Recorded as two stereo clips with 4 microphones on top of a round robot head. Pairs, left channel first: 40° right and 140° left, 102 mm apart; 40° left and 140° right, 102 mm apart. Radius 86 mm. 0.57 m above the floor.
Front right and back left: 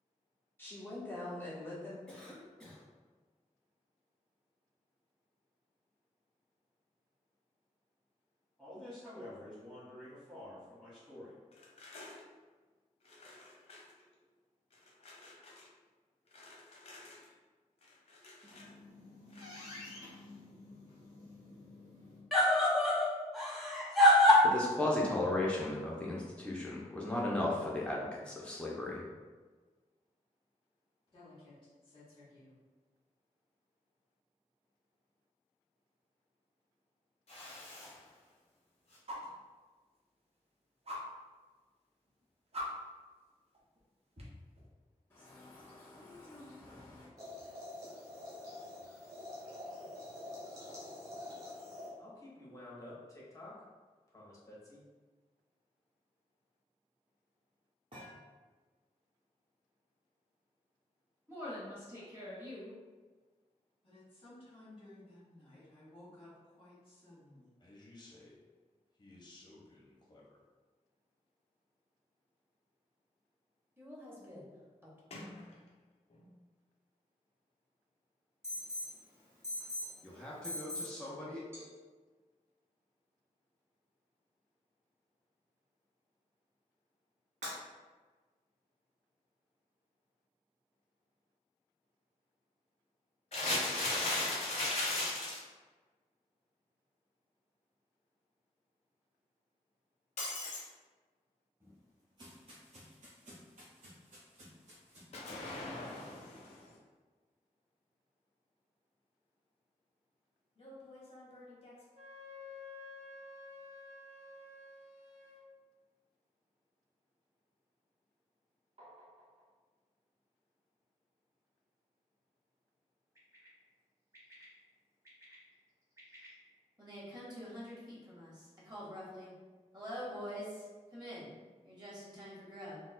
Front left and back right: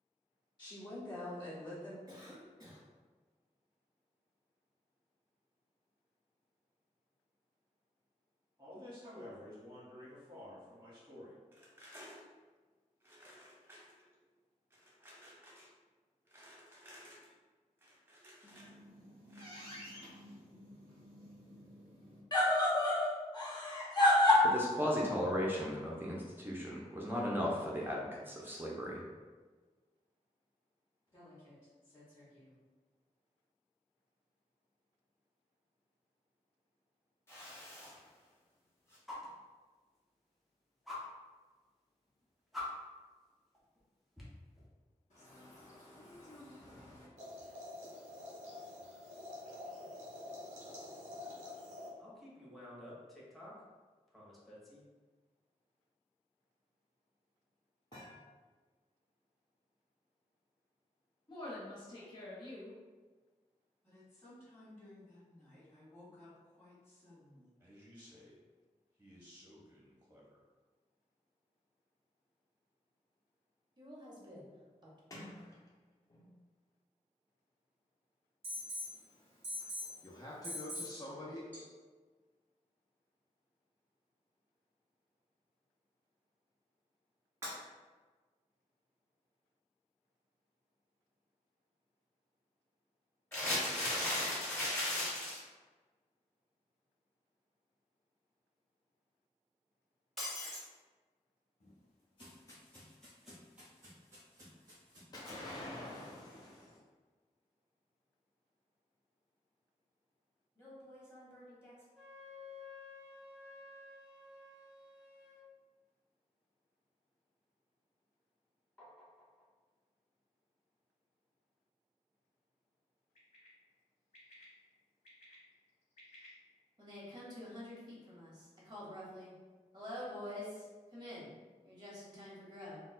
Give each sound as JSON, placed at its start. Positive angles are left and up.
{"t": 0.6, "sound": "a woman speaking", "azimuth_deg": 20, "distance_m": 1.7}
{"t": 2.1, "sound": "a cough", "azimuth_deg": -125, "distance_m": 1.1}
{"t": 8.6, "sound": "a man speaking", "azimuth_deg": -150, "distance_m": 1.3}
{"t": 11.5, "sound": "cutlery clinking", "azimuth_deg": -65, "distance_m": 0.6}
{"t": 18.4, "sound": "a squeak", "azimuth_deg": 90, "distance_m": 0.8}
{"t": 22.3, "sound": "a scream", "azimuth_deg": 45, "distance_m": 1.1}
{"t": 24.4, "sound": "a man speaking", "azimuth_deg": -105, "distance_m": 0.6}
{"t": 31.1, "sound": "a woman speaking", "azimuth_deg": -10, "distance_m": 1.2}
{"t": 37.3, "sound": "a whoosh", "azimuth_deg": -25, "distance_m": 1.2}
{"t": 39.1, "sound": "a whoosh", "azimuth_deg": 135, "distance_m": 0.8}
{"t": 45.1, "sound": "a bird", "azimuth_deg": 25, "distance_m": 1.9}
{"t": 47.2, "sound": "boiling", "azimuth_deg": -160, "distance_m": 0.7}
{"t": 52.0, "sound": "a man speaking", "azimuth_deg": -45, "distance_m": 1.0}
{"t": 57.9, "sound": "a thud", "azimuth_deg": 100, "distance_m": 1.0}
{"t": 61.3, "sound": "a woman speaking", "azimuth_deg": 75, "distance_m": 1.4}
{"t": 63.8, "sound": "a woman speaking", "azimuth_deg": -20, "distance_m": 1.7}
{"t": 67.6, "sound": "a man speaking", "azimuth_deg": -65, "distance_m": 0.8}
{"t": 73.8, "sound": "a woman speaking", "azimuth_deg": -160, "distance_m": 0.9}
{"t": 75.1, "sound": "a sliding door", "azimuth_deg": -15, "distance_m": 0.6}
{"t": 78.4, "sound": "an alarm", "azimuth_deg": -160, "distance_m": 1.2}
{"t": 80.0, "sound": "a man speaking", "azimuth_deg": 35, "distance_m": 0.7}
{"t": 81.5, "sound": "a cowbell", "azimuth_deg": 95, "distance_m": 1.4}
{"t": 87.4, "sound": "breaking glass", "azimuth_deg": 155, "distance_m": 1.5}
{"t": 93.3, "sound": "crumpling", "azimuth_deg": -25, "distance_m": 2.0}
{"t": 100.2, "sound": "breaking glass", "azimuth_deg": -45, "distance_m": 0.8}
{"t": 101.6, "sound": "footsteps", "azimuth_deg": 70, "distance_m": 1.0}
{"t": 105.1, "sound": "an explosion", "azimuth_deg": -15, "distance_m": 0.5}
{"t": 110.5, "sound": "a woman speaking", "azimuth_deg": -25, "distance_m": 1.4}
{"t": 112.0, "sound": "a flute", "azimuth_deg": 125, "distance_m": 1.3}
{"t": 118.8, "sound": "tapping", "azimuth_deg": 125, "distance_m": 1.1}
{"t": 123.2, "sound": "a bird", "azimuth_deg": 75, "distance_m": 0.8}
{"t": 126.8, "sound": "a woman speaking", "azimuth_deg": 180, "distance_m": 1.4}